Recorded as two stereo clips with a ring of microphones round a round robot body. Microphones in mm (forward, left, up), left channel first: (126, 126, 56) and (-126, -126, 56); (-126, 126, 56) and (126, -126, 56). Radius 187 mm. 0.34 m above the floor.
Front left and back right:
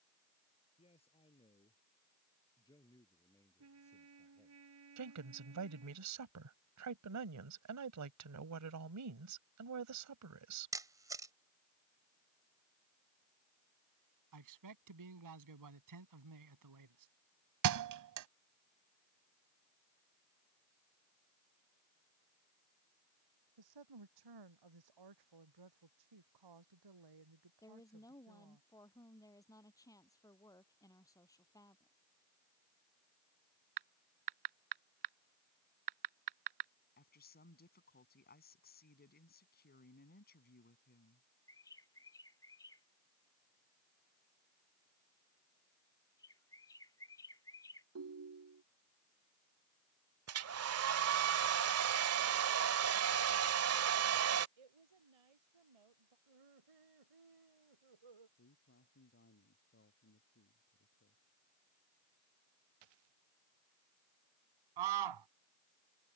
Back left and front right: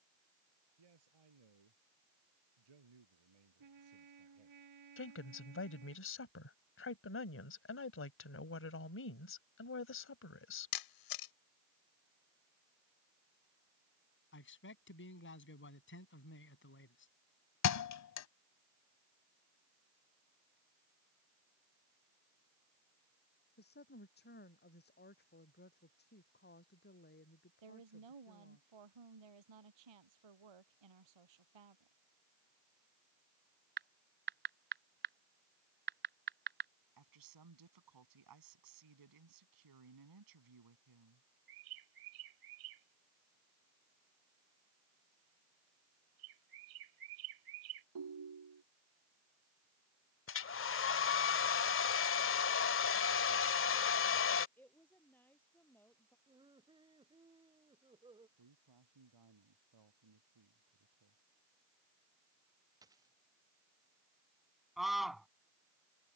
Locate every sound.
0.8 s a man speaking: 30° right; by 4.6 s 40° right
3.6 s a trumpet: 85° right
5.0 s a woman speaking: 175° right
10.7 s a camera shutter: 145° left
14.3 s a man speaking: 170° right
17.6 s a thud: straight behind
23.6 s a woman speaking: 160° right
27.6 s a woman speaking: 35° right
33.8 s typing on a keyboard: 110° right
37.0 s a woman speaking: 20° right
41.5 s a bird: 35° right
48.0 s a ringtone: 85° right
50.3 s a hair dryer: 175° right
54.6 s a woman speaking: 140° right
56.3 s laughter: 125° right
58.4 s a man speaking: 15° right
62.8 s a dropped coin: 125° right
64.8 s a scream: 135° right